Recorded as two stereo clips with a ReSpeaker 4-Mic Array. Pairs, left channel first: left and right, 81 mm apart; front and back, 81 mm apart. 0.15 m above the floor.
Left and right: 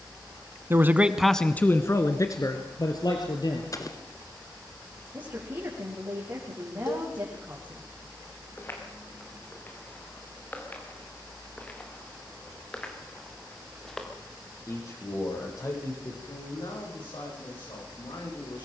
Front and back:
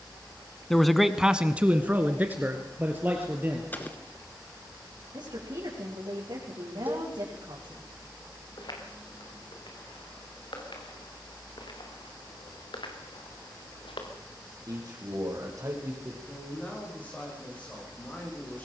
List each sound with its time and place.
0.7 s a man speaking: 80° right, 1.1 m; by 3.6 s 115° left, 3 m
3.7 s an explosion: 60° left, 1.8 m
5.1 s a woman speaking: 150° right, 5.5 m
6.9 s a cowbell: 110° left, 2.5 m
8.6 s footsteps: 30° left, 6 m; by 14.2 s 5° left, 4 m
14.7 s a man speaking: 135° left, 6 m
16.3 s a man speaking: 70° left, 8.5 m